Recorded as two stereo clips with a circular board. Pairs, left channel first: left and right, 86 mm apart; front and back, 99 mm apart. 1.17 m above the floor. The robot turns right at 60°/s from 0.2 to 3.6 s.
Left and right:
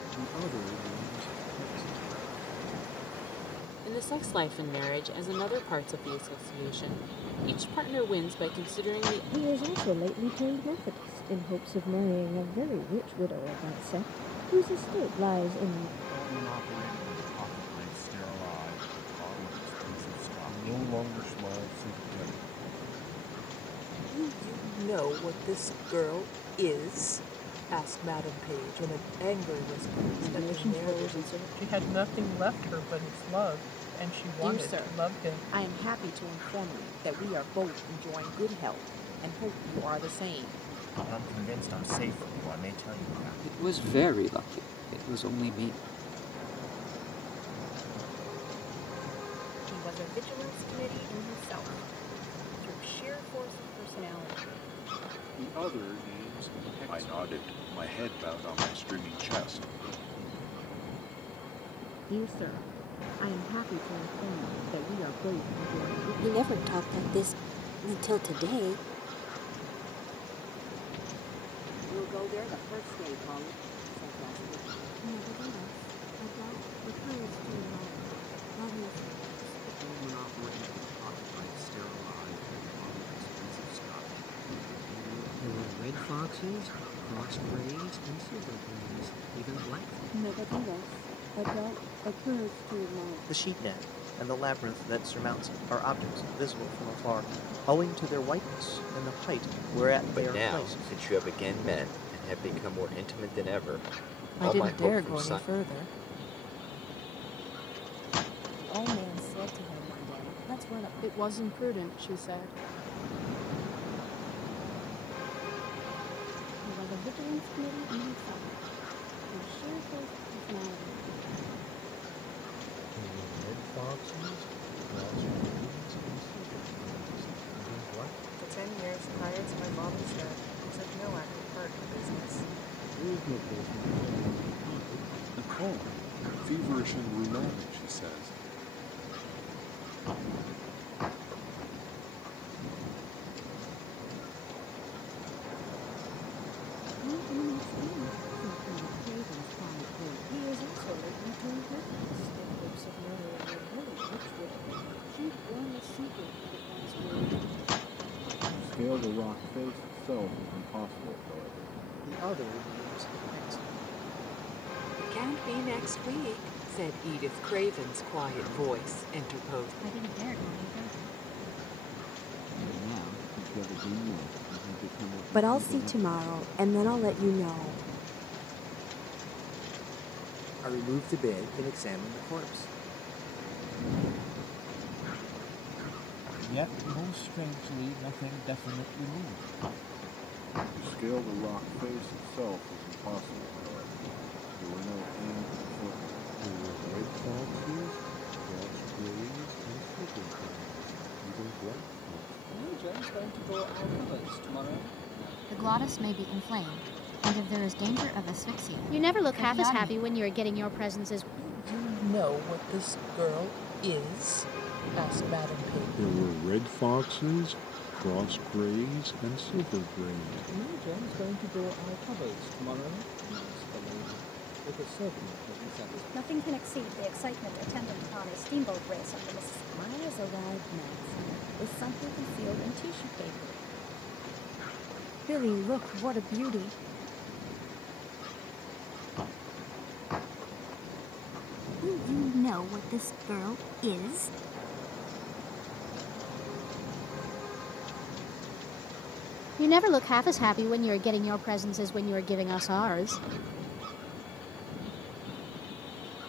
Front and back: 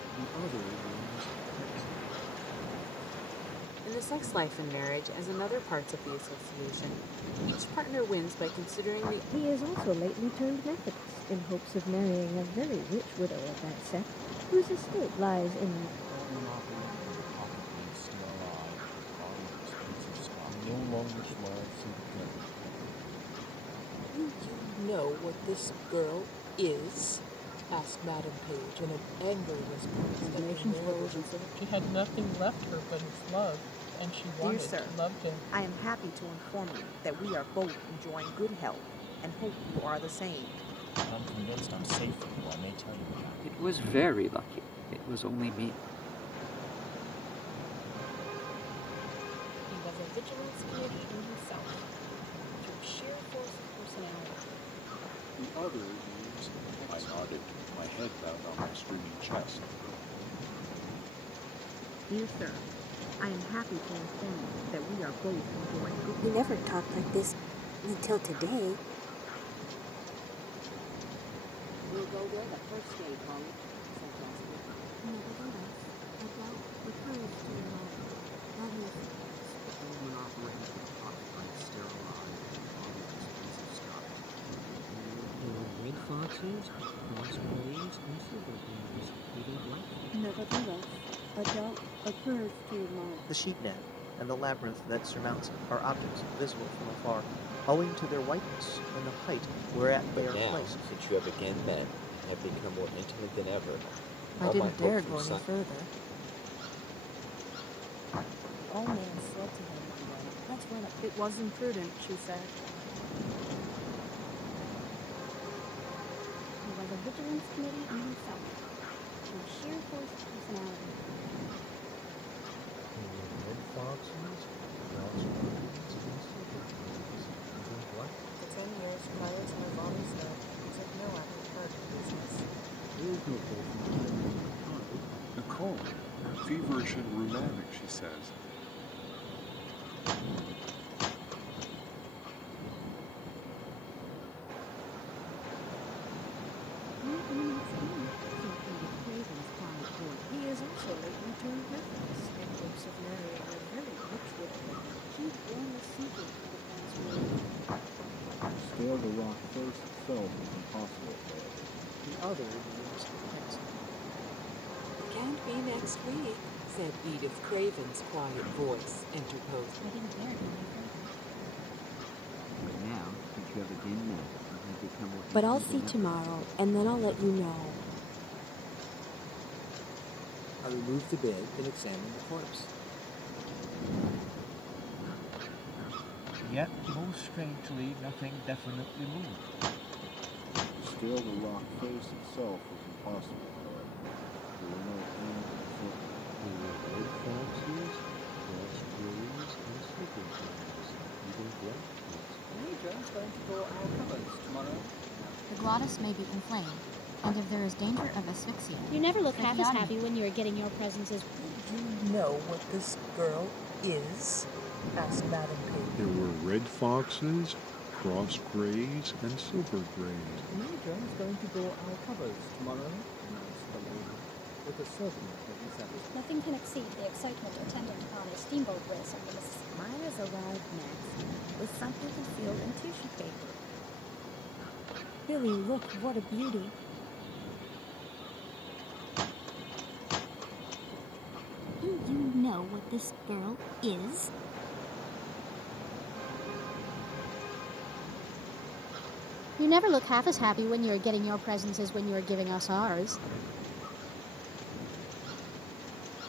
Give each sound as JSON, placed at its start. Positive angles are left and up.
{"t": 0.2, "sound": "a man speaking", "azimuth_deg": 30}
{"t": 3.9, "sound": "a woman speaking", "azimuth_deg": 55}
{"t": 9.3, "sound": "a woman speaking", "azimuth_deg": -80}
{"t": 16.1, "sound": "a man speaking", "azimuth_deg": 155}
{"t": 20.5, "sound": "a man speaking", "azimuth_deg": -30}
{"t": 24.1, "sound": "a woman speaking", "azimuth_deg": 30}
{"t": 30.2, "sound": "a woman speaking", "azimuth_deg": 65}
{"t": 31.6, "sound": "a woman speaking", "azimuth_deg": -25}
{"t": 34.4, "sound": "a woman speaking", "azimuth_deg": -60}
{"t": 41.1, "sound": "a man speaking", "azimuth_deg": 20}
{"t": 43.4, "sound": "a man speaking", "azimuth_deg": 75}
{"t": 49.7, "sound": "a woman speaking", "azimuth_deg": 20}
{"t": 55.4, "sound": "a man speaking", "azimuth_deg": -20}
{"t": 56.9, "sound": "a man speaking", "azimuth_deg": -5}
{"t": 62.1, "sound": "a woman speaking", "azimuth_deg": 80}
{"t": 66.2, "sound": "a woman speaking", "azimuth_deg": -120}
{"t": 71.9, "sound": "a woman speaking", "azimuth_deg": 155}
{"t": 75.0, "sound": "a woman speaking", "azimuth_deg": 130}
{"t": 79.8, "sound": "a man speaking", "azimuth_deg": -130}
{"t": 85.4, "sound": "a man speaking", "azimuth_deg": 180}
{"t": 90.1, "sound": "a woman speaking", "azimuth_deg": -110}
{"t": 93.3, "sound": "a man speaking", "azimuth_deg": 50}
{"t": 100.2, "sound": "a man speaking", "azimuth_deg": 5}
{"t": 104.4, "sound": "a woman speaking", "azimuth_deg": 50}
{"t": 108.6, "sound": "a woman speaking", "azimuth_deg": 45}
{"t": 111.0, "sound": "a woman speaking", "azimuth_deg": 115}
{"t": 116.7, "sound": "a woman speaking", "azimuth_deg": -90}
{"t": 123.0, "sound": "a man speaking", "azimuth_deg": 45}
{"t": 128.4, "sound": "a woman speaking", "azimuth_deg": 35}
{"t": 132.9, "sound": "a man speaking", "azimuth_deg": 115}
{"t": 135.4, "sound": "a man speaking", "azimuth_deg": -80}
{"t": 146.9, "sound": "a woman speaking", "azimuth_deg": 115}
{"t": 150.3, "sound": "a woman speaking", "azimuth_deg": -90}
{"t": 155.1, "sound": "a woman speaking", "azimuth_deg": -135}
{"t": 158.6, "sound": "a man speaking", "azimuth_deg": -25}
{"t": 162.1, "sound": "a man speaking", "azimuth_deg": -135}
{"t": 165.0, "sound": "a woman speaking", "azimuth_deg": 170}
{"t": 169.8, "sound": "a woman speaking", "azimuth_deg": -170}
{"t": 172.7, "sound": "a man speaking", "azimuth_deg": 80}
{"t": 175.3, "sound": "a woman speaking", "azimuth_deg": -35}
{"t": 180.6, "sound": "a man speaking", "azimuth_deg": 30}
{"t": 186.5, "sound": "a man speaking", "azimuth_deg": 100}
{"t": 190.8, "sound": "a man speaking", "azimuth_deg": -20}
{"t": 196.4, "sound": "a man speaking", "azimuth_deg": -150}
{"t": 202.5, "sound": "a man speaking", "azimuth_deg": 75}
{"t": 205.5, "sound": "a woman speaking", "azimuth_deg": -45}
{"t": 208.9, "sound": "a woman speaking", "azimuth_deg": 5}
{"t": 211.4, "sound": "a woman speaking", "azimuth_deg": -120}
{"t": 216.0, "sound": "a man speaking", "azimuth_deg": 95}
{"t": 220.5, "sound": "a man speaking", "azimuth_deg": -65}
{"t": 226.1, "sound": "a woman speaking", "azimuth_deg": 25}
{"t": 229.7, "sound": "a woman speaking", "azimuth_deg": 70}
{"t": 235.3, "sound": "a woman speaking", "azimuth_deg": -15}
{"t": 241.8, "sound": "a woman speaking", "azimuth_deg": -155}
{"t": 249.6, "sound": "a woman speaking", "azimuth_deg": 135}